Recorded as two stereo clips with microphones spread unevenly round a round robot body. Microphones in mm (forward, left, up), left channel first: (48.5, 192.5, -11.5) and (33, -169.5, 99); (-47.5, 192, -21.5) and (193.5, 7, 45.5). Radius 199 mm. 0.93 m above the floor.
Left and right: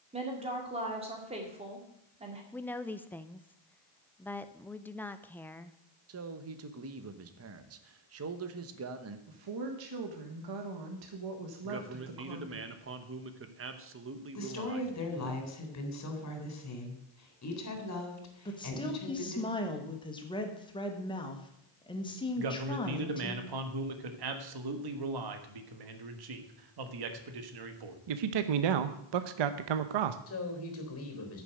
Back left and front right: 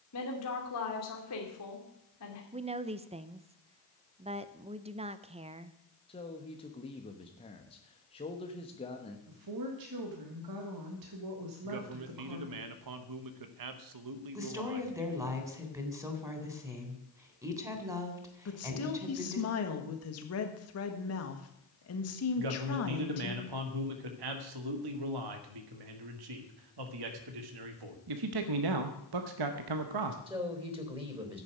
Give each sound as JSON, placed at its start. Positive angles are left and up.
{"t": 0.1, "sound": "a woman speaking", "azimuth_deg": -170, "distance_m": 2.0}
{"t": 2.5, "sound": "a woman speaking", "azimuth_deg": 40, "distance_m": 0.7}
{"t": 6.1, "sound": "a man speaking", "azimuth_deg": -150, "distance_m": 1.0}
{"t": 9.3, "sound": "a woman speaking", "azimuth_deg": -60, "distance_m": 1.6}
{"t": 11.6, "sound": "a man speaking", "azimuth_deg": -30, "distance_m": 1.3}
{"t": 14.3, "sound": "a woman speaking", "azimuth_deg": 45, "distance_m": 3.5}
{"t": 18.4, "sound": "a woman speaking", "azimuth_deg": 150, "distance_m": 1.5}
{"t": 22.4, "sound": "a man speaking", "azimuth_deg": -60, "distance_m": 1.6}
{"t": 28.1, "sound": "a man speaking", "azimuth_deg": -65, "distance_m": 0.8}
{"t": 30.3, "sound": "a man speaking", "azimuth_deg": 35, "distance_m": 3.5}